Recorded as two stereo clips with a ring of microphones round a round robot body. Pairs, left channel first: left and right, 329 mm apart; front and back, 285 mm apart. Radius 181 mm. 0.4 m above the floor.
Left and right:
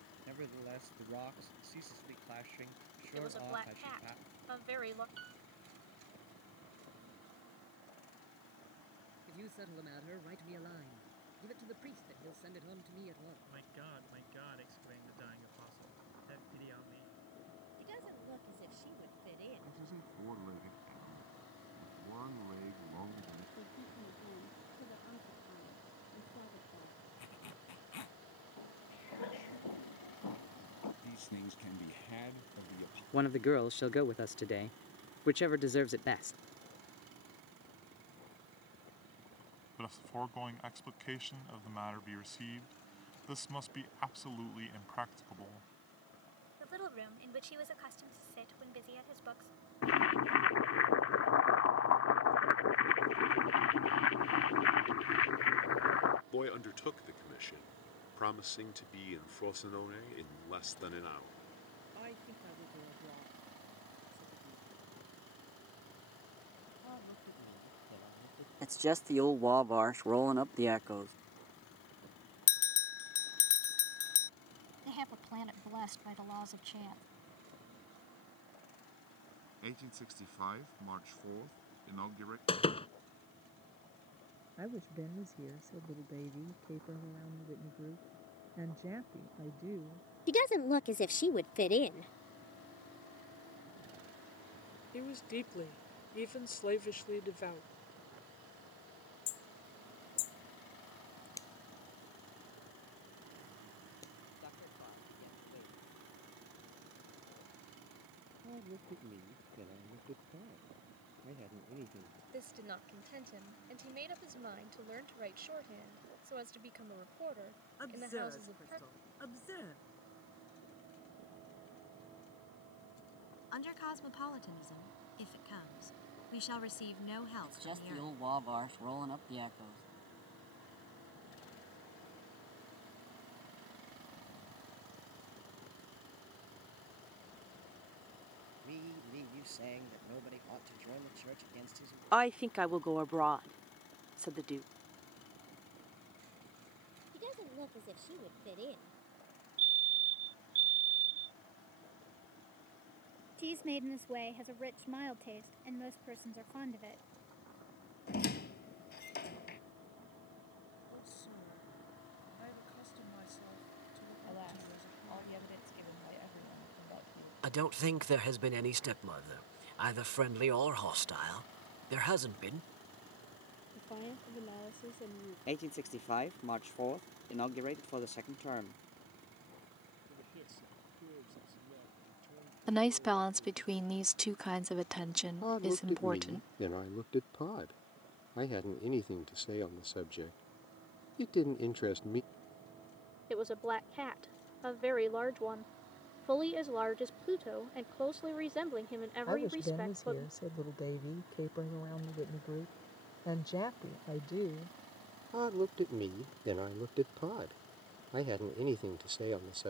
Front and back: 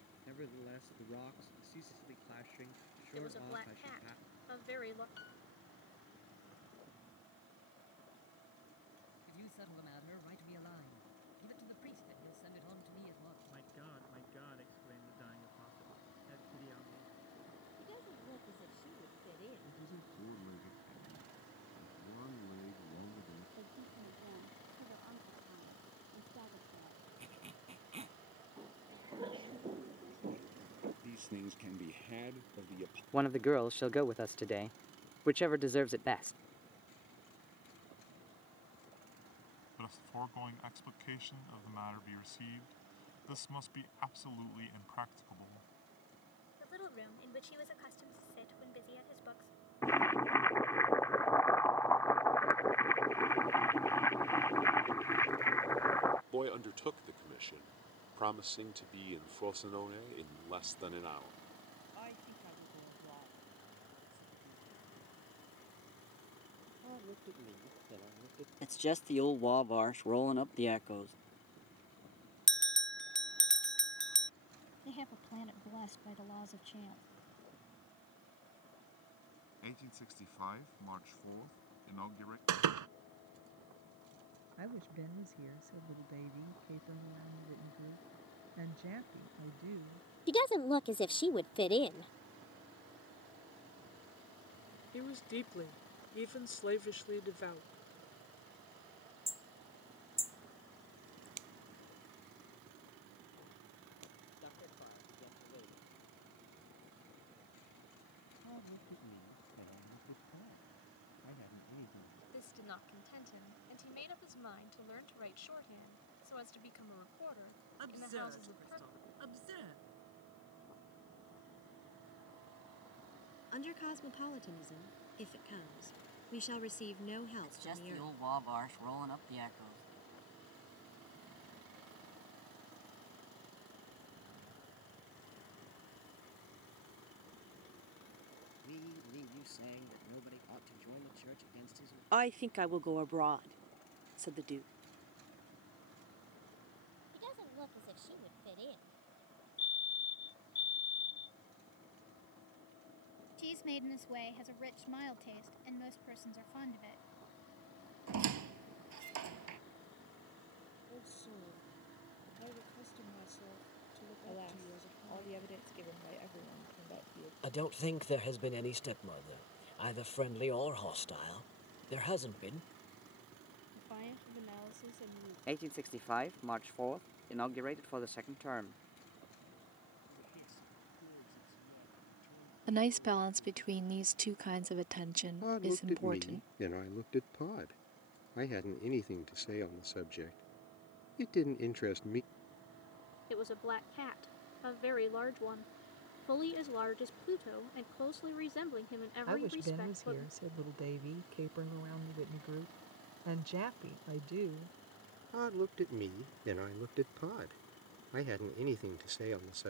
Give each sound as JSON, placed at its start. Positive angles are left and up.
{"t": 0.3, "sound": "a man speaking", "azimuth_deg": -60}
{"t": 3.1, "sound": "a woman speaking", "azimuth_deg": -55}
{"t": 5.2, "sound": "a piano", "azimuth_deg": -40}
{"t": 9.3, "sound": "a man speaking", "azimuth_deg": -30}
{"t": 13.5, "sound": "a man speaking", "azimuth_deg": -85}
{"t": 17.8, "sound": "a woman speaking", "azimuth_deg": -75}
{"t": 19.6, "sound": "a man speaking", "azimuth_deg": -60}
{"t": 23.6, "sound": "a woman speaking", "azimuth_deg": 145}
{"t": 27.2, "sound": "a zipper", "azimuth_deg": 110}
{"t": 28.6, "sound": "footsteps", "azimuth_deg": 100}
{"t": 31.0, "sound": "a man speaking", "azimuth_deg": 115}
{"t": 33.1, "sound": "a man speaking", "azimuth_deg": 80}
{"t": 39.8, "sound": "a man speaking", "azimuth_deg": 0}
{"t": 46.6, "sound": "a woman speaking", "azimuth_deg": -50}
{"t": 49.8, "sound": "boiling", "azimuth_deg": 75}
{"t": 56.3, "sound": "a man speaking", "azimuth_deg": 115}
{"t": 62.0, "sound": "a woman speaking", "azimuth_deg": -150}
{"t": 66.8, "sound": "a man speaking", "azimuth_deg": 115}
{"t": 68.6, "sound": "a man speaking", "azimuth_deg": -20}
{"t": 72.5, "sound": "a bell", "azimuth_deg": 90}
{"t": 74.8, "sound": "a woman speaking", "azimuth_deg": -70}
{"t": 79.6, "sound": "a man speaking", "azimuth_deg": -40}
{"t": 82.5, "sound": "a door slam", "azimuth_deg": 165}
{"t": 84.6, "sound": "a woman speaking", "azimuth_deg": -170}
{"t": 90.3, "sound": "a woman speaking", "azimuth_deg": 55}
{"t": 94.9, "sound": "a woman speaking", "azimuth_deg": 30}
{"t": 99.3, "sound": "hammering", "azimuth_deg": 80}
{"t": 101.4, "sound": "a finger snap", "azimuth_deg": 170}
{"t": 104.4, "sound": "a man speaking", "azimuth_deg": 45}
{"t": 108.4, "sound": "a man speaking", "azimuth_deg": -25}
{"t": 112.3, "sound": "a woman speaking", "azimuth_deg": -30}
{"t": 117.8, "sound": "a woman speaking", "azimuth_deg": 175}
{"t": 123.5, "sound": "a woman speaking", "azimuth_deg": 65}
{"t": 127.4, "sound": "a man speaking", "azimuth_deg": -165}
{"t": 133.9, "sound": "footsteps", "azimuth_deg": 145}
{"t": 138.6, "sound": "a man speaking", "azimuth_deg": -50}
{"t": 142.1, "sound": "a woman speaking", "azimuth_deg": -175}
{"t": 147.1, "sound": "a woman speaking", "azimuth_deg": -160}
{"t": 149.6, "sound": "a fire alarm", "azimuth_deg": -60}
{"t": 153.4, "sound": "a woman speaking", "azimuth_deg": -5}
{"t": 158.1, "sound": "a squeak", "azimuth_deg": 155}
{"t": 160.9, "sound": "a woman speaking", "azimuth_deg": 70}
{"t": 164.3, "sound": "a woman speaking", "azimuth_deg": 65}
{"t": 167.4, "sound": "a man speaking", "azimuth_deg": -70}
{"t": 173.8, "sound": "a woman speaking", "azimuth_deg": 165}
{"t": 175.5, "sound": "a man speaking", "azimuth_deg": 75}
{"t": 180.1, "sound": "a man speaking", "azimuth_deg": -40}
{"t": 182.7, "sound": "a woman speaking", "azimuth_deg": -175}
{"t": 185.4, "sound": "a man speaking", "azimuth_deg": 25}
{"t": 193.3, "sound": "a woman speaking", "azimuth_deg": -5}
{"t": 199.3, "sound": "a woman speaking", "azimuth_deg": 165}
{"t": 205.3, "sound": "a man speaking", "azimuth_deg": -160}